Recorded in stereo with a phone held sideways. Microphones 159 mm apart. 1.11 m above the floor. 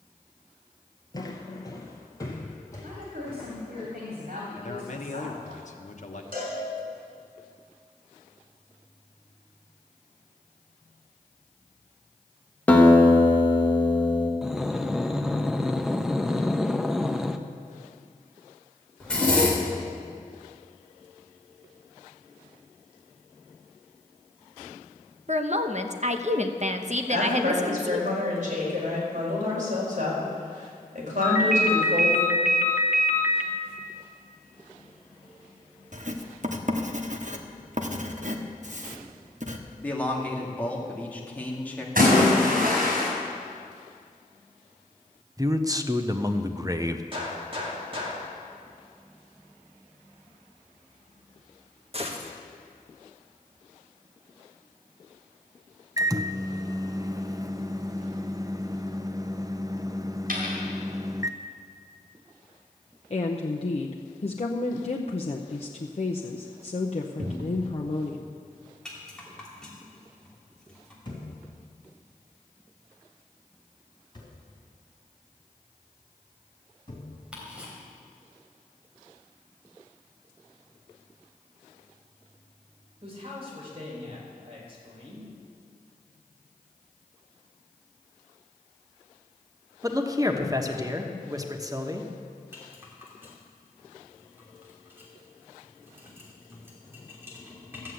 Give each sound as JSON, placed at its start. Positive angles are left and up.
{"t": 1.1, "sound": "footsteps", "side_deg": 25, "distance_m": 1.5}
{"t": 2.8, "sound": "a woman speaking", "side_deg": -85, "distance_m": 2.5}
{"t": 4.5, "sound": "a man speaking", "side_deg": 55, "distance_m": 1.2}
{"t": 6.3, "sound": "a cowbell", "side_deg": -70, "distance_m": 6.0}
{"t": 12.7, "sound": "a guitar", "side_deg": 10, "distance_m": 1.3}
{"t": 14.4, "sound": "breathing", "side_deg": 0, "distance_m": 0.6}
{"t": 19.0, "sound": "a zipper", "side_deg": 5, "distance_m": 3.5}
{"t": 25.3, "sound": "a woman speaking", "side_deg": -50, "distance_m": 0.8}
{"t": 27.1, "sound": "a woman speaking", "side_deg": -55, "distance_m": 5.0}
{"t": 31.2, "sound": "a ringtone", "side_deg": 65, "distance_m": 1.1}
{"t": 35.9, "sound": "writing", "side_deg": -55, "distance_m": 0.9}
{"t": 39.8, "sound": "a man speaking", "side_deg": 10, "distance_m": 2.0}
{"t": 42.0, "sound": "a splash", "side_deg": -70, "distance_m": 6.0}
{"t": 45.4, "sound": "a man speaking", "side_deg": -25, "distance_m": 0.6}
{"t": 47.1, "sound": "a gunshot", "side_deg": -35, "distance_m": 2.5}
{"t": 51.9, "sound": "a gunshot", "side_deg": -40, "distance_m": 1.4}
{"t": 56.0, "sound": "a microwave", "side_deg": -25, "distance_m": 0.5}
{"t": 60.3, "sound": "a dropped coin", "side_deg": -75, "distance_m": 3.5}
{"t": 63.1, "sound": "a woman speaking", "side_deg": 45, "distance_m": 0.7}
{"t": 67.2, "sound": "a cupboard door", "side_deg": -75, "distance_m": 1.7}
{"t": 68.8, "sound": "a rattle", "side_deg": 5, "distance_m": 3.0}
{"t": 71.0, "sound": "a thud", "side_deg": 30, "distance_m": 3.5}
{"t": 77.3, "sound": "ticking", "side_deg": -5, "distance_m": 3.5}
{"t": 83.0, "sound": "a man speaking", "side_deg": -40, "distance_m": 4.0}
{"t": 89.8, "sound": "a man speaking", "side_deg": -25, "distance_m": 1.1}
{"t": 92.5, "sound": "a rattle", "side_deg": -15, "distance_m": 2.5}